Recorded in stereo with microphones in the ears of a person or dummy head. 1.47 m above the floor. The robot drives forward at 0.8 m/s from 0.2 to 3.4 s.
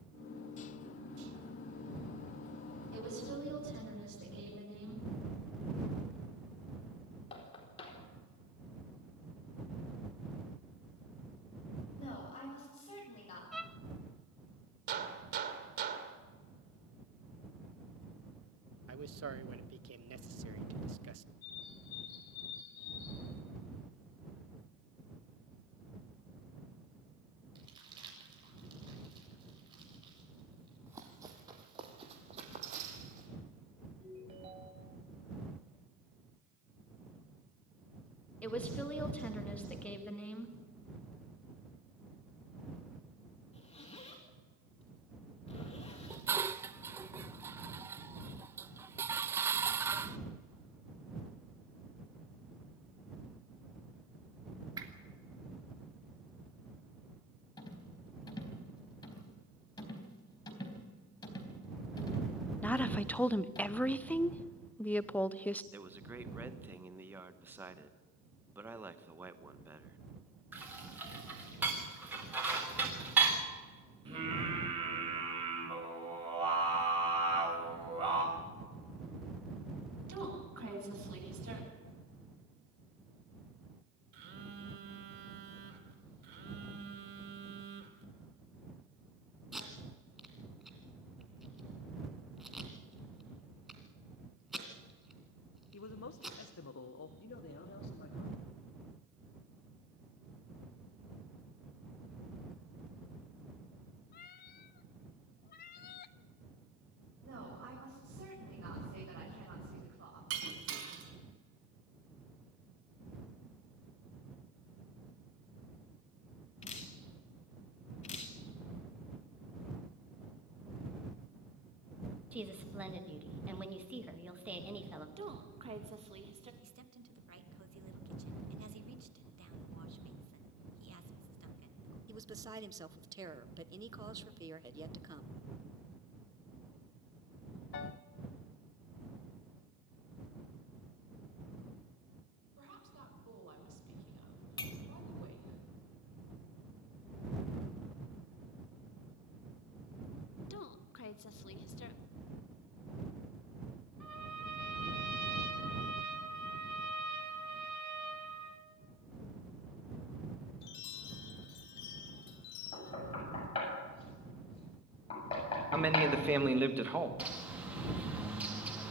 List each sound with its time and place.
2.9 s a woman speaking: 65° right (ahead or behind), 7.5 m
7.3 s knocking: 30° left (ahead or behind), 4 m
12.0 s a woman speaking: 35° left (ahead or behind), 8 m
13.5 s a violin: centre (ahead or behind), 0.7 m
14.9 s a gunshot: 60° right (ahead or behind), 2 m
18.9 s a man speaking: 70° right (ahead or behind), 0.8 m
21.4 s a bird: 50° left (ahead or behind), 4 m
27.6 s crumpling: 30° right (ahead or behind), 8 m
30.9 s running footsteps: 15° right (ahead or behind), 2.5 m; by 33.3 s 50° right (ahead or behind), 3 m
34.0 s a ringtone: 40° right (ahead or behind), 5.5 m
38.4 s a woman speaking: 10° left (ahead or behind), 2 m
43.5 s a zipper: 35° left (ahead or behind), 2.5 m
46.1 s dishes clattering: 15° right (ahead or behind), 0.7 m
54.8 s a whoosh: 25° right (ahead or behind), 2.5 m
57.6 s a rattle: 20° left (ahead or behind), 3.5 m
62.6 s a woman speaking: 10° left (ahead or behind), 0.8 m
65.7 s a man speaking: 10° right (ahead or behind), 1.2 m
70.5 s dishes clattering: 10° right (ahead or behind), 3.5 m
74.0 s singing: 30° right (ahead or behind), 4.5 m
80.1 s a woman speaking: 80° right, 9.5 m
84.1 s a phone buzzing: 65° right (ahead or behind), 2.5 m
89.5 s tape being pulled: 5° right (ahead or behind), 2.5 m
95.7 s a man speaking: 75° left (ahead or behind), 1.4 m
97.2 s a man speaking: 55° left (ahead or behind), 2 m
104.1 s a cat meowing: 50° left (ahead or behind), 1.0 m
107.2 s a woman speaking: 65° right (ahead or behind), 6 m
110.3 s breaking glass: 65° right (ahead or behind), 4 m
116.6 s dripping: 40° left (ahead or behind), 1.8 m
122.3 s a woman speaking: 5° right (ahead or behind), 1.6 m
125.2 s a woman speaking: 30° right (ahead or behind), 2.5 m
126.6 s a woman speaking: 80° right, 2 m
132.1 s a woman speaking: 25° right (ahead or behind), 1.1 m
137.7 s a piano: 70° left (ahead or behind), 1.4 m
142.6 s a woman speaking: 85° right, 5.5 m
144.6 s a clink: 25° left (ahead or behind), 1.2 m
150.5 s a woman speaking: 70° left (ahead or behind), 1.2 m
154.0 s a trumpet: centre (ahead or behind), 3.5 m
160.6 s a chime: 65° left (ahead or behind), 1.9 m
162.7 s knocking: 30° left (ahead or behind), 7.5 m
165.7 s a man speaking: 10° right (ahead or behind), 1.6 m
167.2 s a bird: 5° right (ahead or behind), 1.9 m